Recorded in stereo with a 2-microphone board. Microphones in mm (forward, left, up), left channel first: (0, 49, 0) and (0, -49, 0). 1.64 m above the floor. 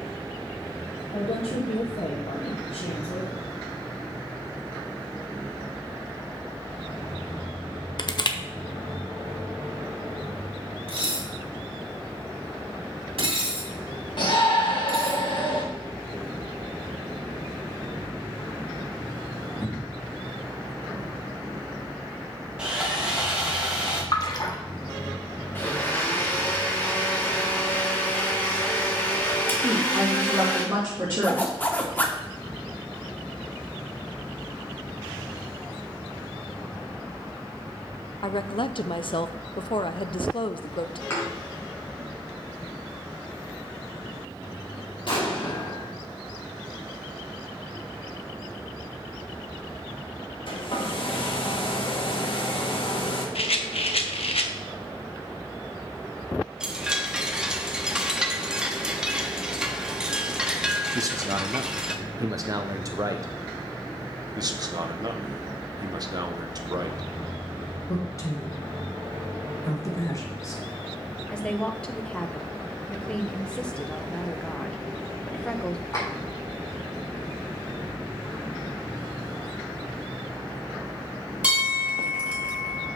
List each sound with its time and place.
1.1 s a woman speaking: 85° left, 2.5 m
8.0 s crushing: 50° left (ahead or behind), 0.8 m
10.9 s dishes clattering: 70° right (ahead or behind), 2.5 m
14.2 s a shout: 55° left (ahead or behind), 3.5 m
19.6 s breathing: 25° right (ahead or behind), 3 m
22.6 s sawing: 10° right (ahead or behind), 3 m
24.1 s a splash: 45° left (ahead or behind), 1.4 m
25.6 s a blender: 20° left (ahead or behind), 2 m
29.6 s a woman speaking: 25° right (ahead or behind), 3 m
31.2 s a zipper: 20° left (ahead or behind), 1.5 m
38.2 s a woman speaking: 60° left (ahead or behind), 0.6 m
41.1 s a thud: 25° left (ahead or behind), 4 m
45.1 s an explosion: 55° left (ahead or behind), 3.5 m
50.5 s a hair dryer: 60° left (ahead or behind), 1.8 m
53.4 s a rattle: 85° left, 1.1 m
56.6 s a chime: 10° right (ahead or behind), 1.1 m
61.0 s a man speaking: 35° right (ahead or behind), 0.6 m
64.3 s a man speaking: 45° right (ahead or behind), 1.2 m
67.9 s a man speaking: 35° left (ahead or behind), 2 m
71.3 s a woman speaking: 10° left (ahead or behind), 1.0 m
75.9 s a clap: 35° left (ahead or behind), 4 m
81.4 s a bell: 15° right (ahead or behind), 1.8 m